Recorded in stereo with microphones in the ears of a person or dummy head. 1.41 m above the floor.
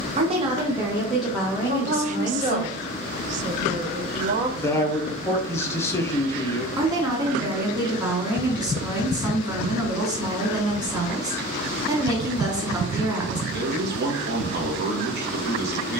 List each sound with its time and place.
0.2 s a woman speaking: 40° right (ahead or behind), 0.9 m; by 2.6 s 30° left (ahead or behind), 1.4 m
1.6 s a woman speaking: 50° right (ahead or behind), 0.7 m
4.6 s a man speaking: 10° left (ahead or behind), 1.0 m
6.8 s a woman speaking: 15° right (ahead or behind), 1.4 m
13.5 s a man speaking: 65° right (ahead or behind), 1.2 m